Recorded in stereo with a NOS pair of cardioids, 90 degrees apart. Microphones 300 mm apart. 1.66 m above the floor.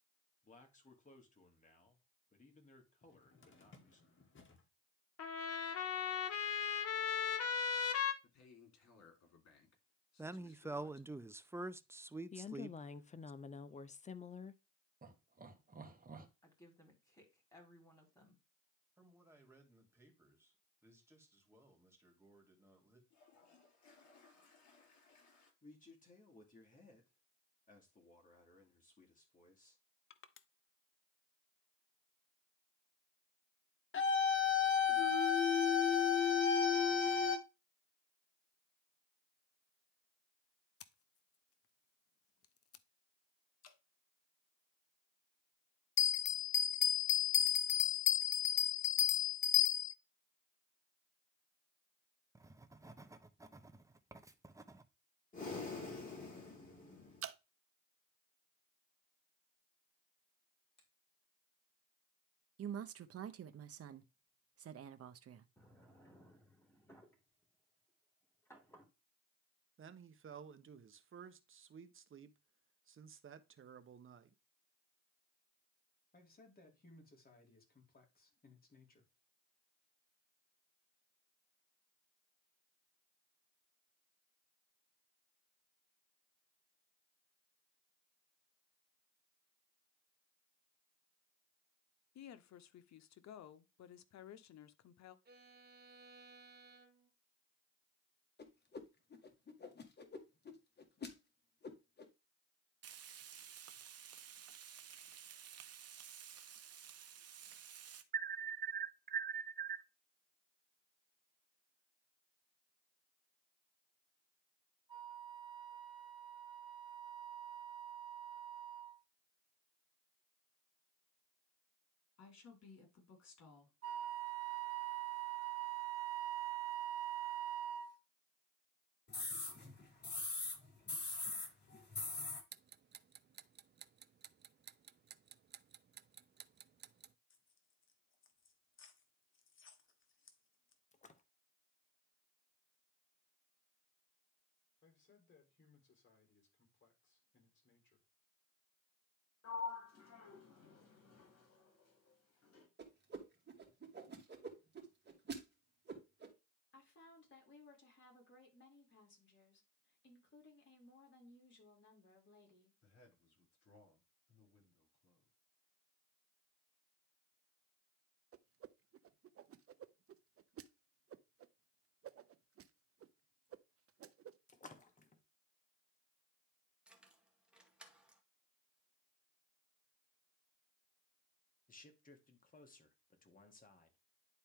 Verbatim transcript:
Blacks were close to him now, but even their color could not be seen. The paying teller of a bank. Then he fell into his first sweet sleep. The underlying phenomena were similar. I'd give them a kick, every one of them. From what I read in the papers, it's just as well Mister Gore did not live. Reach your tail with your head, asked the water adder in her sweetest voice. You must reply to it, my son, said Anne of Austria. Then he fell into his first sweet sleep since that terrible night. I've said that human society is complex in its nature. He at first refused to go, but his parishioners compelled... I shall be at the bookstall. I've said that human society is complex in its nature. That we were to have a great many passengers, including a more than usual number of ladies. The head was withdrawn and the window closed. The ship drifted closer, but to one side.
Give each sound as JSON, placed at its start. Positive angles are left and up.
{"t": 0.4, "sound": "a man speaking", "azimuth_deg": 25, "distance_m": 2.5}
{"t": 3.0, "sound": "a cupboard door", "azimuth_deg": 40, "distance_m": 2.5}
{"t": 5.2, "sound": "a trumpet", "azimuth_deg": 55, "distance_m": 1.4}
{"t": 8.2, "sound": "a man speaking", "azimuth_deg": 65, "distance_m": 4.0}
{"t": 10.2, "sound": "a man speaking", "azimuth_deg": -10, "distance_m": 0.5}
{"t": 12.3, "sound": "a woman speaking", "azimuth_deg": 25, "distance_m": 0.6}
{"t": 15.0, "sound": "laughter", "azimuth_deg": -30, "distance_m": 1.9}
{"t": 16.4, "sound": "a woman speaking", "azimuth_deg": 10, "distance_m": 4.0}
{"t": 19.0, "sound": "a man speaking", "azimuth_deg": -10, "distance_m": 3.5}
{"t": 23.1, "sound": "a toilet flushing", "azimuth_deg": 70, "distance_m": 4.0}
{"t": 25.6, "sound": "a man speaking", "azimuth_deg": 30, "distance_m": 2.5}
{"t": 30.1, "sound": "crushing", "azimuth_deg": 45, "distance_m": 0.8}
{"t": 33.9, "sound": "a scream", "azimuth_deg": 45, "distance_m": 1.7}
{"t": 40.8, "sound": "scissors", "azimuth_deg": 55, "distance_m": 0.8}
{"t": 43.6, "sound": "dripping", "azimuth_deg": 60, "distance_m": 1.4}
{"t": 46.0, "sound": "a bell", "azimuth_deg": 65, "distance_m": 0.6}
{"t": 52.4, "sound": "writing", "azimuth_deg": -10, "distance_m": 0.9}
{"t": 55.3, "sound": "breathing", "azimuth_deg": 25, "distance_m": 4.0}
{"t": 57.2, "sound": "dripping", "azimuth_deg": -50, "distance_m": 0.7}
{"t": 60.8, "sound": "a finger snap", "azimuth_deg": 20, "distance_m": 3.5}
{"t": 62.6, "sound": "a woman speaking", "azimuth_deg": -55, "distance_m": 0.9}
{"t": 65.6, "sound": "a drawer", "azimuth_deg": 10, "distance_m": 3.0}
{"t": 69.8, "sound": "a man speaking", "azimuth_deg": -45, "distance_m": 1.1}
{"t": 76.1, "sound": "a man speaking", "azimuth_deg": 30, "distance_m": 3.5}
{"t": 92.2, "sound": "a woman speaking", "azimuth_deg": 65, "distance_m": 1.0}
{"t": 95.2, "sound": "a violin", "azimuth_deg": -35, "distance_m": 2.0}
{"t": 98.4, "sound": "a whoosh", "azimuth_deg": 35, "distance_m": 1.7}
{"t": 102.8, "sound": "frying", "azimuth_deg": -55, "distance_m": 1.1}
{"t": 108.1, "sound": "an alarm", "azimuth_deg": -30, "distance_m": 0.8}
{"t": 114.9, "sound": "a flute", "azimuth_deg": -15, "distance_m": 1.7}
{"t": 122.2, "sound": "a woman speaking", "azimuth_deg": 60, "distance_m": 5.0}
{"t": 123.8, "sound": "a flute", "azimuth_deg": -55, "distance_m": 1.4}
{"t": 129.1, "sound": "a scream", "azimuth_deg": 35, "distance_m": 6.5}
{"t": 132.5, "sound": "ticking", "azimuth_deg": -35, "distance_m": 0.5}
{"t": 137.3, "sound": "tearing paper", "azimuth_deg": 45, "distance_m": 1.4}
{"t": 140.9, "sound": "a splash", "azimuth_deg": 25, "distance_m": 1.1}
{"t": 144.8, "sound": "a man speaking", "azimuth_deg": 40, "distance_m": 4.5}
{"t": 149.4, "sound": "a sliding door", "azimuth_deg": 55, "distance_m": 4.5}
{"t": 152.8, "sound": "a whoosh", "azimuth_deg": -35, "distance_m": 2.5}
{"t": 156.7, "sound": "a woman speaking", "azimuth_deg": 40, "distance_m": 4.5}
{"t": 162.8, "sound": "a man speaking", "azimuth_deg": 55, "distance_m": 6.5}
{"t": 168.3, "sound": "a whoosh", "azimuth_deg": -50, "distance_m": 0.7}
{"t": 174.5, "sound": "a splash", "azimuth_deg": 25, "distance_m": 1.4}
{"t": 176.9, "sound": "keys jangling", "azimuth_deg": -5, "distance_m": 1.8}
{"t": 181.7, "sound": "a man speaking", "azimuth_deg": 30, "distance_m": 2.0}